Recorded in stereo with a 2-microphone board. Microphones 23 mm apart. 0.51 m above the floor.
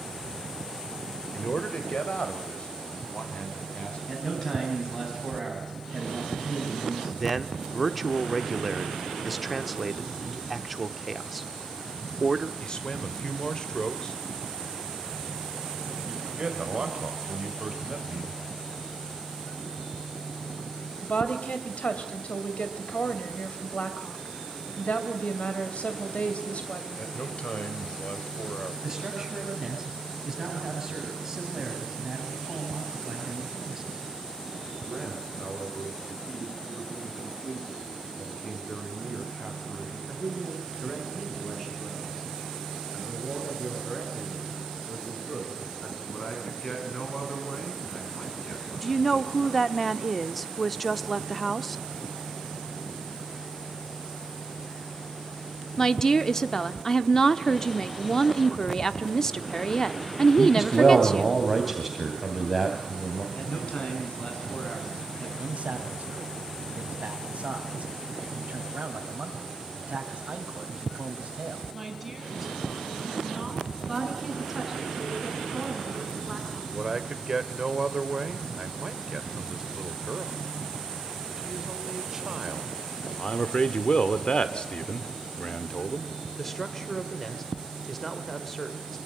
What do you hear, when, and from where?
1.3 s a man speaking: 50° left (ahead or behind), 2 m; by 4.0 s 55° left (ahead or behind), 5 m
4.1 s a man speaking: 20° left (ahead or behind), 5 m
7.2 s a man speaking: centre (ahead or behind), 0.9 m
12.6 s a man speaking: 35° left (ahead or behind), 2 m
16.1 s a man speaking: 30° right (ahead or behind), 3 m
21.0 s a woman speaking: 70° left (ahead or behind), 2.5 m
27.0 s a man speaking: 60° left (ahead or behind), 2.5 m
28.8 s a man speaking: 15° right (ahead or behind), 8 m
34.9 s a man speaking: 35° left (ahead or behind), 6.5 m
40.1 s a man speaking: 15° left (ahead or behind), 5.5 m
46.1 s a man speaking: 45° left (ahead or behind), 6 m
48.8 s a woman speaking: 5° left (ahead or behind), 0.8 m
55.8 s a woman speaking: 25° left (ahead or behind), 1.0 m
60.4 s a man speaking: 5° right (ahead or behind), 2.5 m
63.4 s a man speaking: 55° left (ahead or behind), 6 m
65.4 s a man speaking: 75° right (ahead or behind), 2.5 m
71.7 s a woman speaking: 5° right (ahead or behind), 5.5 m
73.8 s a woman speaking: 10° right (ahead or behind), 5.5 m
76.7 s a man speaking: 20° right (ahead or behind), 1.7 m
83.2 s a man speaking: 45° left (ahead or behind), 1.4 m
86.4 s a man speaking: 10° left (ahead or behind), 1.7 m